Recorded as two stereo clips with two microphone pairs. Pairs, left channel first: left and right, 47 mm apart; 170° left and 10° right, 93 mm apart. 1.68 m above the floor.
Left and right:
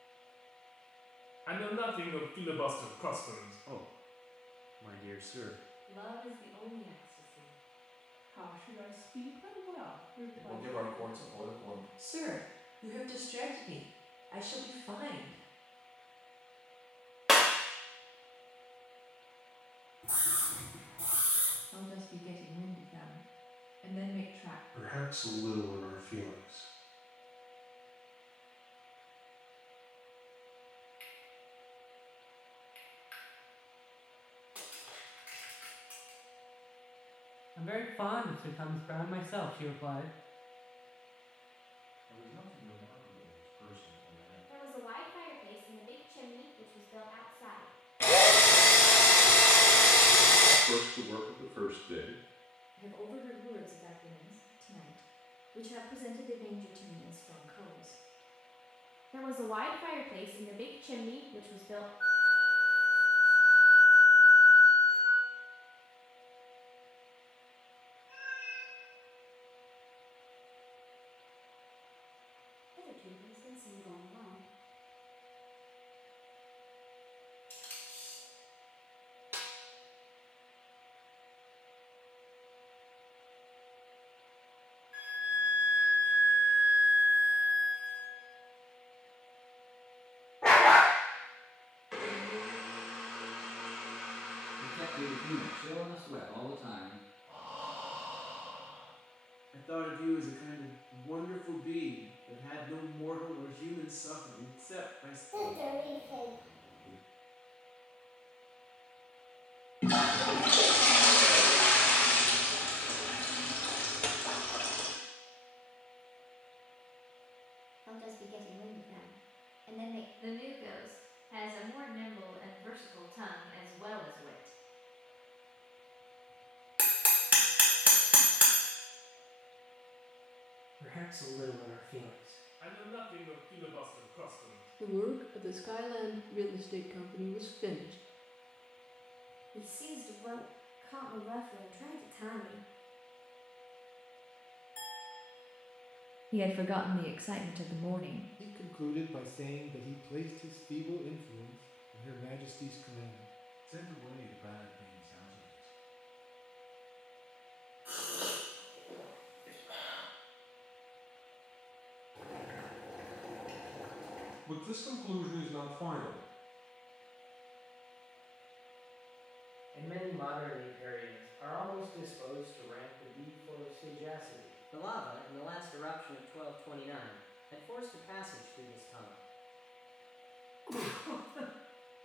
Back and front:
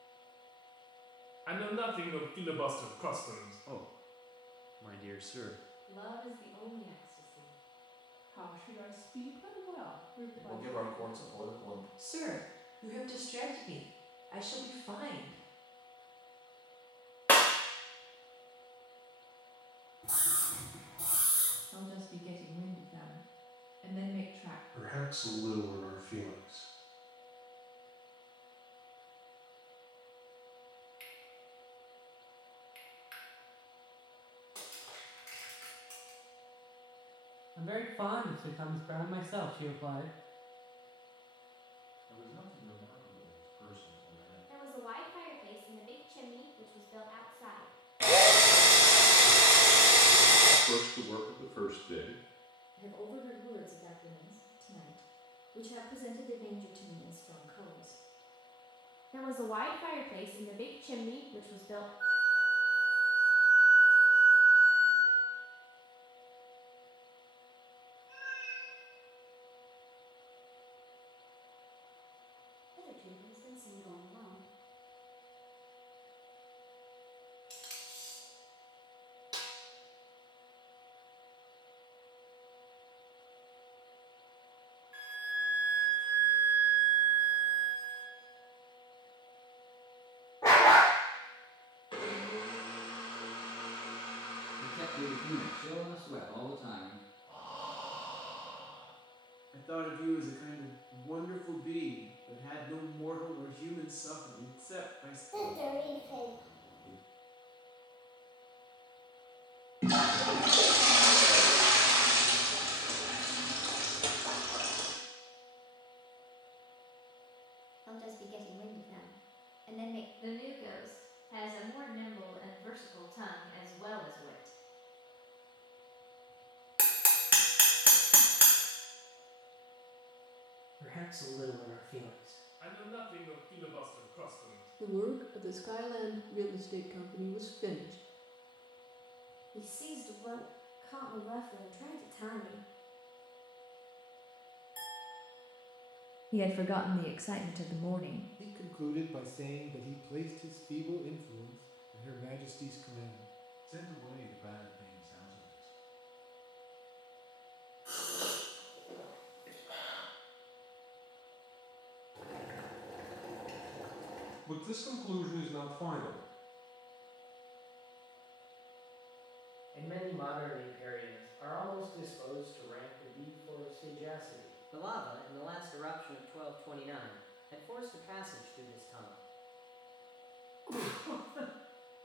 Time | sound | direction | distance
1.5 | a man speaking | 75° left | 1.2 m
3.7 | a man speaking | 95° right | 0.6 m
5.9 | a woman speaking | 135° right | 1.4 m
8.3 | a woman speaking | 130° right | 1.1 m
10.3 | a man speaking | 130° right | 1.6 m
12.0 | a woman speaking | 90° right | 1.1 m
17.3 | breaking glass | 155° right | 0.8 m
20.0 | a scream | 110° right | 2 m
21.7 | a woman speaking | 105° left | 0.9 m
24.7 | a man speaking | 110° left | 1.9 m
31.0 | cutlery clinking | 80° left | 1.1 m
34.5 | crushing | 135° right | 2 m
37.6 | a man speaking | 35° left | 0.7 m
42.1 | a man speaking | 125° right | 1.9 m
44.5 | a woman speaking | 90° left | 1.5 m
48.0 | a drill | 60° left | 0.7 m
50.7 | a man speaking | 135° right | 0.9 m
52.8 | a woman speaking | 150° left | 0.9 m
59.1 | a woman speaking | 135° right | 0.7 m
62.0 | a flute | 140° left | 1.8 m
68.1 | a cat meowing | 105° right | 2.5 m
72.8 | a woman speaking | 90° right | 1.8 m
77.5 | tape being pulled | 95° left | 1.6 m
79.3 | a snare drum | 55° right | 0.5 m
84.9 | a flute | 60° right | 0.7 m
90.4 | a dog barking | 145° left | 1.3 m
91.9 | a blender | 175° right | 1.1 m
94.6 | a man speaking | 125° right | 2 m
97.3 | breathing | 120° right | 1.3 m
99.5 | a woman speaking | 110° left | 1.4 m
105.3 | a child speaking | 105° right | 1.5 m
109.8 | a toilet flushing | 50° left | 0.7 m
114.0 | tearing paper | 25° left | 0.5 m
117.9 | a woman speaking | 100° right | 1.0 m
120.2 | a woman speaking | 135° right | 1.6 m
126.8 | hammering | 70° right | 0.8 m
130.8 | a man speaking | 75° right | 1.5 m
132.6 | a man speaking | 95° right | 1.8 m
134.8 | a woman speaking | 45° right | 0.6 m
139.5 | a woman speaking | 145° right | 1.0 m
144.8 | a clink | 65° left | 1.9 m
146.3 | a woman speaking | 135° right | 0.5 m
148.4 | a man speaking | 50° left | 0.6 m
153.7 | a man speaking | 110° right | 2.5 m
157.8 | a gasp | 125° right | 2.5 m
162.2 | boiling | 90° right | 1.4 m
164.5 | a man speaking | 120° right | 1.9 m
169.7 | a man speaking | 120° right | 1.7 m
174.7 | a man speaking | 65° left | 0.9 m
180.7 | a giggle | 5° right | 1.3 m